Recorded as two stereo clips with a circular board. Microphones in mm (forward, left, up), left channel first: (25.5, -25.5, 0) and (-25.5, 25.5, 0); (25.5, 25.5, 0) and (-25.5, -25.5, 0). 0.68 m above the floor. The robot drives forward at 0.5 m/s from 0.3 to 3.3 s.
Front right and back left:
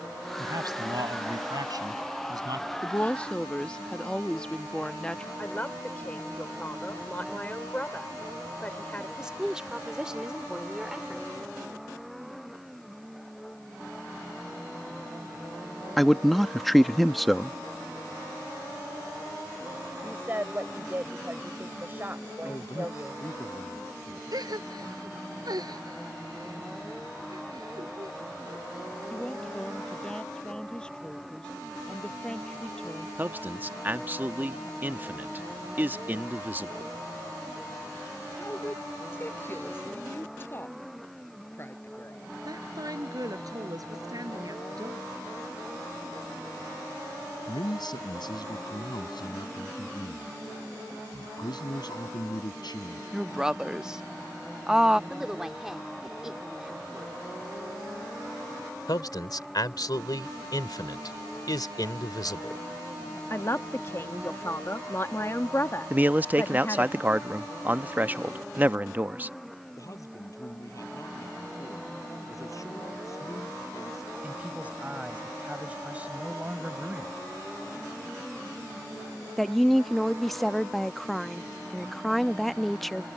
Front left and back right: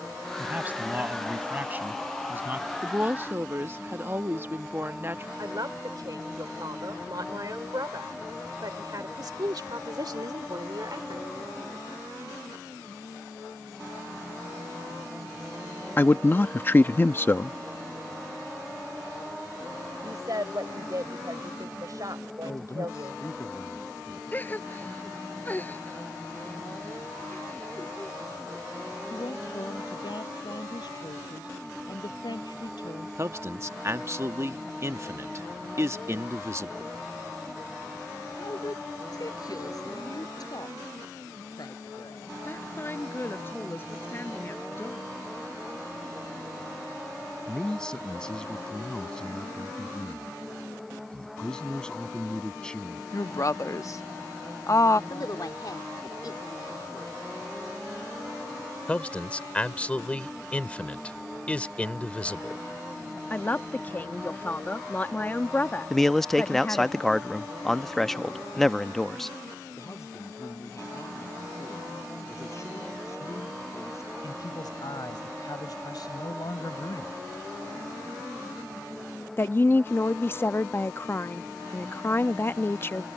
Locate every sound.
0.4 s a man speaking: 155° left; by 2.7 s 160° left
2.8 s a woman speaking: 80° right; by 5.3 s 115° right
5.4 s a man speaking: 110° right
9.2 s a woman speaking: 145° right
16.0 s a man speaking: 45° left
20.0 s a woman speaking: 165° right
22.4 s a man speaking: straight ahead
24.3 s a gasp: 110° left
29.1 s a woman speaking: 35° left
33.2 s a man speaking: 170° right
38.4 s a woman speaking: 15° left
42.5 s a woman speaking: 105° left
47.5 s a man speaking: 35° right
53.1 s a woman speaking: 55° left
55.1 s a woman speaking: 50° left
58.9 s a man speaking: 25° right
63.3 s a man speaking: 10° right
65.9 s a man speaking: 120° left
69.8 s a man speaking: 5° right
74.2 s a man speaking: 65° left
79.4 s a woman speaking: 40° left